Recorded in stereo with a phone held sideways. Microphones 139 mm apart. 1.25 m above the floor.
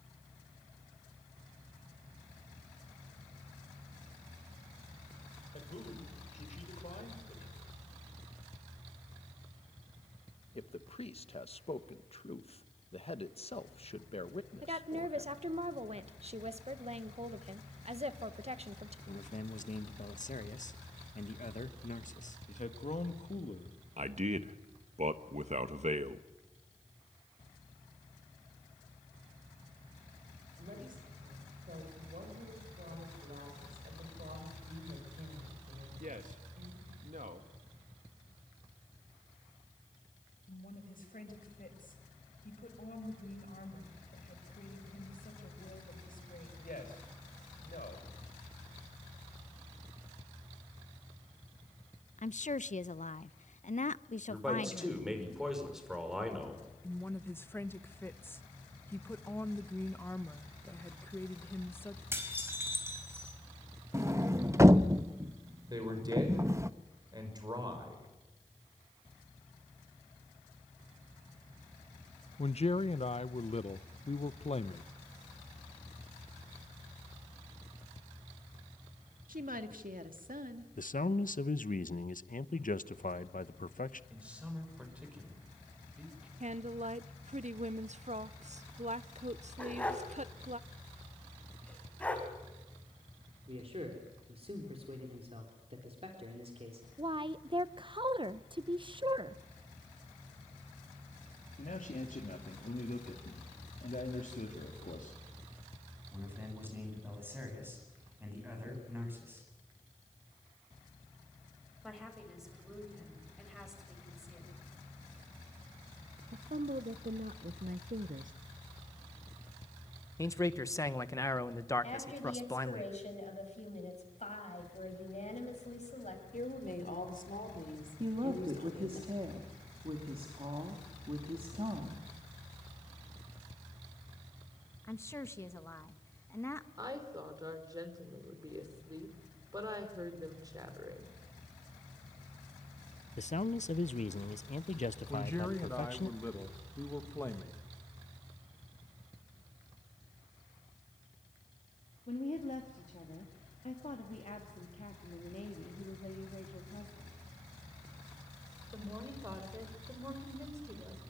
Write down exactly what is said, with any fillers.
If the priest has spoken truth, the head itself should bear witness. I got nervous after Marvel went, she whispered, laying hold of him, as if for protection from... One of them was named Belisarius, and the other Narcissus. It had grown cooler. I did, but without avail. Yes. No. In one of his frantic fits, he put on the green armor that had created him such a world of disgrace. Yes. No. I'm sure she is alive, and that we shall find her. Bites too may be poisonous for all I know. In one of his frantic fits, he put on the green armor that had created him such... They were dead and dry. When Jerry and I were little, we were playmates. She might if she had a son. The soundness of his reasoning is amply justified by the perfection. In summer particularly. Candlelight, pretty women's frocks, black coat sleeves, cut black. Reassured, he soon persuaded himself that the specter in this case... Why, their color, to be sure. Now she answered nothing, only looked at me, and I understood her, of course. One of them was named Belisarius, and the other Narcissus. But happiness wooed him, and has to be concealed. I fumbled at the knot with my fingers. Ain's rapier sang like an arrow in the darkness he thrust blindly. After the expiration of a few minutes, five were unanimously selected. Here were made all the small things. He loved it with his hair, with his paw, with his tongue. I'm sure she is alive, and that... I thought our gentlemen would be asleep, but I heard them chattering. The soundness of his reasoning is amply justified by the perfection... When Jerry and I were little, we were playmates. When we had left each other, I thought of the absent captain in the Navy who was Lady Rachel's husband. The more he thought of it, the more convinced he was.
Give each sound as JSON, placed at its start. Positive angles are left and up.
{"t": 5.5, "sound": "a man speaking", "side_deg": 55, "distance_m": 6.0}
{"t": 10.6, "sound": "a man speaking", "side_deg": 45, "distance_m": 1.1}
{"t": 14.6, "sound": "a woman speaking", "side_deg": -50, "distance_m": 1.5}
{"t": 19.1, "sound": "a man speaking", "side_deg": 65, "distance_m": 1.3}
{"t": 22.5, "sound": "a man speaking", "side_deg": 60, "distance_m": 1.7}
{"t": 24.0, "sound": "a man speaking", "side_deg": -55, "distance_m": 1.2}
{"t": 30.6, "sound": "a woman speaking", "side_deg": -85, "distance_m": 6.5}
{"t": 36.0, "sound": "a man speaking", "side_deg": -70, "distance_m": 2.5}
{"t": 40.5, "sound": "a woman speaking", "side_deg": 85, "distance_m": 6.0}
{"t": 46.6, "sound": "a man speaking", "side_deg": 80, "distance_m": 6.0}
{"t": 52.2, "sound": "a woman speaking", "side_deg": 60, "distance_m": 0.6}
{"t": 54.3, "sound": "a man speaking", "side_deg": -5, "distance_m": 5.5}
{"t": 56.8, "sound": "a woman speaking", "side_deg": 15, "distance_m": 1.0}
{"t": 62.1, "sound": "dishes clattering", "side_deg": -15, "distance_m": 4.5}
{"t": 63.9, "sound": "a sliding door", "side_deg": -20, "distance_m": 0.7}
{"t": 65.7, "sound": "a man speaking", "side_deg": -30, "distance_m": 6.0}
{"t": 72.4, "sound": "a man speaking", "side_deg": 50, "distance_m": 0.5}
{"t": 79.3, "sound": "a woman speaking", "side_deg": -90, "distance_m": 2.0}
{"t": 80.8, "sound": "a man speaking", "side_deg": 75, "distance_m": 1.0}
{"t": 84.1, "sound": "a man speaking", "side_deg": -10, "distance_m": 6.5}
{"t": 86.4, "sound": "a woman speaking", "side_deg": -55, "distance_m": 0.7}
{"t": 89.6, "sound": "a dog barking", "side_deg": 10, "distance_m": 3.0}
{"t": 93.5, "sound": "a man speaking", "side_deg": -45, "distance_m": 3.5}
{"t": 97.0, "sound": "a woman speaking", "side_deg": -35, "distance_m": 0.6}
{"t": 101.6, "sound": "a man speaking", "side_deg": 75, "distance_m": 2.5}
{"t": 106.1, "sound": "a man speaking", "side_deg": -15, "distance_m": 9.5}
{"t": 111.8, "sound": "a woman speaking", "side_deg": -5, "distance_m": 7.5}
{"t": 116.3, "sound": "a woman speaking", "side_deg": -75, "distance_m": 0.8}
{"t": 120.2, "sound": "a man speaking", "side_deg": 25, "distance_m": 1.1}
{"t": 121.8, "sound": "a woman speaking", "side_deg": 55, "distance_m": 6.0}
{"t": 126.3, "sound": "a woman speaking", "side_deg": 85, "distance_m": 4.5}
{"t": 128.0, "sound": "a woman speaking", "side_deg": -40, "distance_m": 2.5}
{"t": 134.8, "sound": "a woman speaking", "side_deg": 20, "distance_m": 1.3}
{"t": 136.8, "sound": "a woman speaking", "side_deg": -25, "distance_m": 4.0}
{"t": 143.2, "sound": "a man speaking", "side_deg": 55, "distance_m": 0.7}
{"t": 145.1, "sound": "a man speaking", "side_deg": 15, "distance_m": 1.9}
{"t": 152.1, "sound": "a woman speaking", "side_deg": 60, "distance_m": 2.5}
{"t": 158.7, "sound": "a woman speaking", "side_deg": -20, "distance_m": 4.5}